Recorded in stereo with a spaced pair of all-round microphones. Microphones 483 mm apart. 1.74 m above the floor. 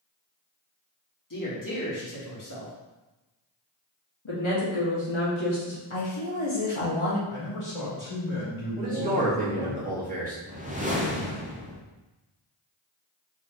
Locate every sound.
1.3 s a man speaking: 40° left (ahead or behind), 1.3 m
4.2 s a woman speaking: 65° left (ahead or behind), 1.5 m
5.9 s a woman speaking: 75° left (ahead or behind), 1.0 m
7.3 s a man speaking: 70° left (ahead or behind), 1.9 m
8.8 s a man speaking: 15° right (ahead or behind), 1.4 m
10.4 s a whoosh: 15° right (ahead or behind), 0.6 m